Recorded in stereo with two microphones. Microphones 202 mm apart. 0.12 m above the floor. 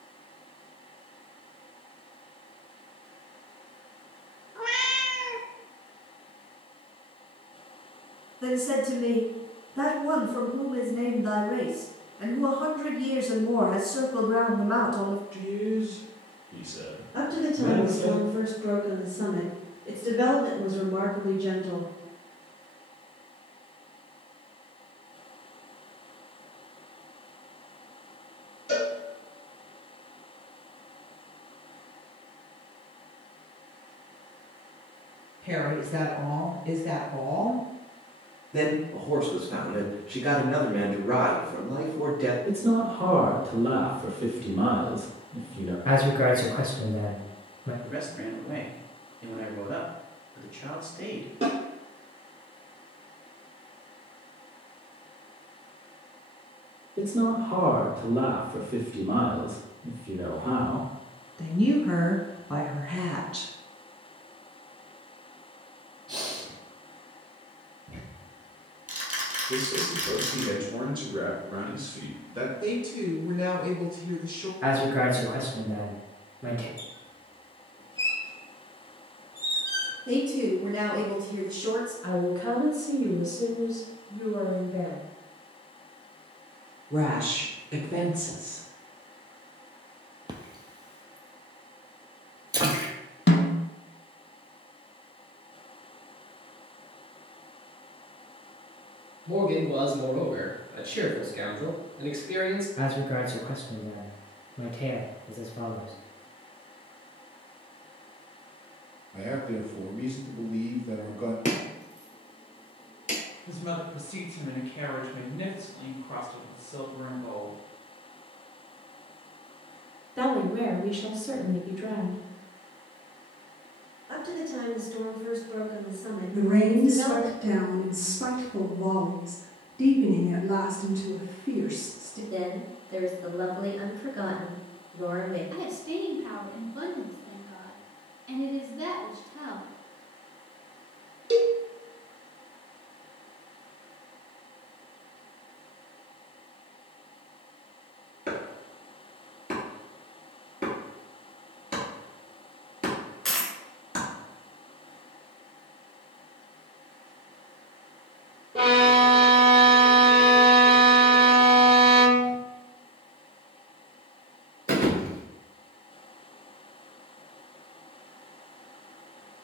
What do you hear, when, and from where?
4.5 s a cat meowing: 5° right (ahead or behind), 0.6 m
8.4 s a woman speaking: centre (ahead or behind), 1.5 m
15.3 s a man speaking: 10° right (ahead or behind), 1.7 m
17.1 s a woman speaking: 20° right (ahead or behind), 1.6 m
28.7 s a cowbell: 35° left (ahead or behind), 1.6 m
35.4 s a woman speaking: 45° right (ahead or behind), 1.7 m
38.5 s a man speaking: centre (ahead or behind), 2 m
42.5 s a man speaking: 35° right (ahead or behind), 1.7 m
45.9 s a man speaking: 25° left (ahead or behind), 1.2 m
47.8 s a man speaking: 5° left (ahead or behind), 1.9 m
51.4 s a snare drum: 35° right (ahead or behind), 1.6 m
57.0 s a man speaking: 45° right (ahead or behind), 1.5 m
61.4 s a woman speaking: 5° left (ahead or behind), 1.1 m
66.1 s breathing: 20° right (ahead or behind), 1.1 m
67.9 s ticking: 40° right (ahead or behind), 1.1 m
69.5 s a man speaking: 25° right (ahead or behind), 1.1 m
72.6 s a woman speaking: 25° left (ahead or behind), 1.1 m
74.6 s a man speaking: 10° right (ahead or behind), 1.9 m
76.8 s a squeak: 15° left (ahead or behind), 0.8 m
80.1 s a woman speaking: 25° right (ahead or behind), 1.3 m
82.0 s a woman speaking: 20° left (ahead or behind), 1.4 m
86.9 s a woman speaking: 20° left (ahead or behind), 1.9 m
90.3 s a splash: 20° right (ahead or behind), 0.6 m
93.3 s a snare drum: 75° left (ahead or behind), 0.7 m
99.3 s a man speaking: 50° right (ahead or behind), 1.9 m
102.8 s a man speaking: 30° left (ahead or behind), 1.3 m
109.1 s a man speaking: 30° right (ahead or behind), 1.7 m
111.5 s chopping: 35° left (ahead or behind), 1.1 m
113.5 s a woman speaking: 30° left (ahead or behind), 1.8 m
120.2 s a woman speaking: centre (ahead or behind), 1.3 m
124.1 s a woman speaking: 25° right (ahead or behind), 1.6 m
126.3 s a woman speaking: 15° right (ahead or behind), 1.4 m
132.3 s a woman speaking: 20° right (ahead or behind), 1.3 m
135.5 s a woman speaking: 20° right (ahead or behind), 1.1 m
141.3 s a cowbell: 60° right (ahead or behind), 0.8 m
148.3 s chopping: 45° right (ahead or behind), 1.6 m
153.2 s a dropped coin: centre (ahead or behind), 0.7 m
158.6 s a violin: 30° right (ahead or behind), 0.6 m
164.7 s a thud: 45° right (ahead or behind), 0.7 m